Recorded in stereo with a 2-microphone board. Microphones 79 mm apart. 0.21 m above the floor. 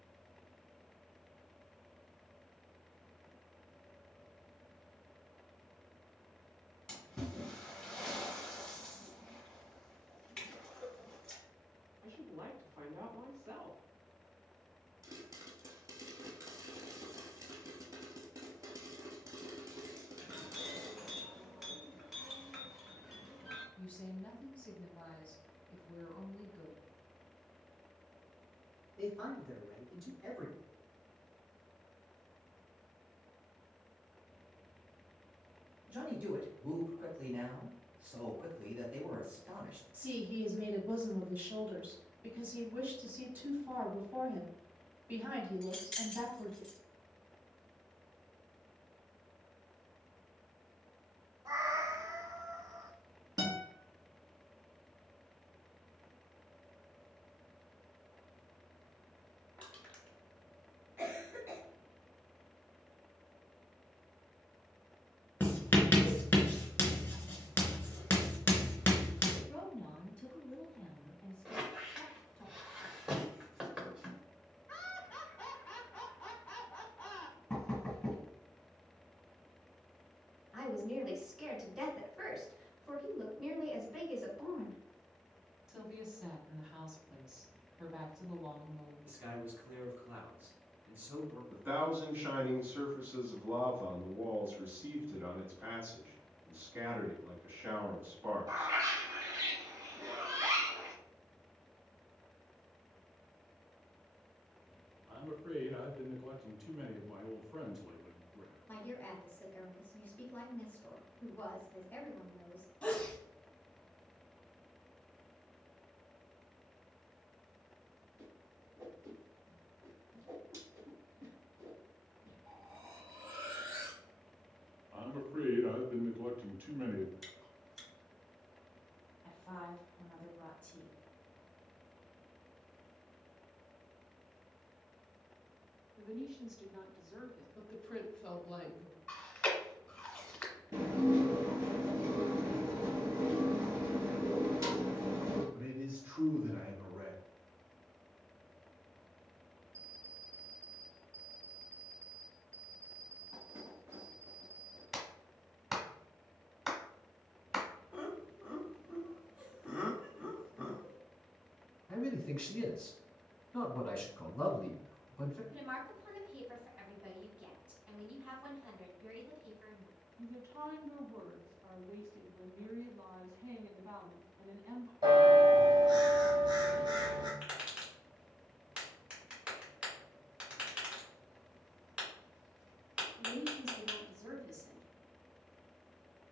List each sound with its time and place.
6.9 s a splash: 10° left (ahead or behind), 2 m
12.0 s a woman speaking: 40° right (ahead or behind), 1.5 m
15.0 s a pop: 50° right (ahead or behind), 0.9 m
20.2 s a clink: centre (ahead or behind), 1.4 m
23.8 s a woman speaking: 20° left (ahead or behind), 1.2 m
29.0 s a man speaking: centre (ahead or behind), 1.7 m
35.9 s a man speaking: 20° right (ahead or behind), 1.0 m
39.9 s a woman speaking: 20° right (ahead or behind), 1.6 m
45.6 s keys jangling: 10° left (ahead or behind), 0.9 m
51.5 s a cat meowing: 45° right (ahead or behind), 0.5 m
53.4 s a guitar: 50° right (ahead or behind), 1.7 m
59.6 s crushing: 15° left (ahead or behind), 1.3 m
61.0 s a cough: 30° right (ahead or behind), 1.7 m
65.4 s writing: 25° left (ahead or behind), 0.9 m
69.5 s a woman speaking: 20° left (ahead or behind), 1.4 m
71.5 s a squeak: 10° right (ahead or behind), 1.6 m
74.7 s laughter: 20° left (ahead or behind), 1.4 m
77.5 s knocking: 10° left (ahead or behind), 2.0 m
80.5 s a woman speaking: 5° right (ahead or behind), 2.0 m
85.7 s a woman speaking: 5° right (ahead or behind), 1.3 m
89.0 s a man speaking: 25° right (ahead or behind), 1.7 m
91.5 s a man speaking: 30° right (ahead or behind), 1.6 m
98.5 s a bird: 45° right (ahead or behind), 1.1 m
105.1 s a man speaking: centre (ahead or behind), 1.4 m
108.7 s a woman speaking: 25° left (ahead or behind), 1.2 m
112.8 s a sneeze: 15° left (ahead or behind), 1.4 m
118.2 s a whoosh: 40° right (ahead or behind), 1.2 m
122.5 s cutlery clinking: 55° right (ahead or behind), 1.7 m
124.9 s a man speaking: 20° right (ahead or behind), 1.0 m
127.2 s chewing: centre (ahead or behind), 1.3 m
129.2 s a woman speaking: 15° left (ahead or behind), 1.4 m
136.0 s a woman speaking: 5° right (ahead or behind), 1.0 m
137.6 s a woman speaking: 15° left (ahead or behind), 1.0 m
139.1 s chewing: 15° left (ahead or behind), 1.1 m
140.7 s dishes clattering: 45° right (ahead or behind), 1.9 m
145.5 s a man speaking: 30° right (ahead or behind), 2 m
149.7 s an alarm clock: 35° right (ahead or behind), 1.4 m
154.9 s a clap: centre (ahead or behind), 1.0 m
157.9 s laughter: 15° right (ahead or behind), 1.0 m
161.9 s a man speaking: 15° left (ahead or behind), 1.3 m
165.5 s a woman speaking: 15° right (ahead or behind), 1.5 m
170.2 s a woman speaking: 35° right (ahead or behind), 1.8 m
175.0 s a bell: 70° right (ahead or behind), 1.5 m
177.4 s tapping: 15° right (ahead or behind), 2.0 m
183.2 s a woman speaking: 40° right (ahead or behind), 1.2 m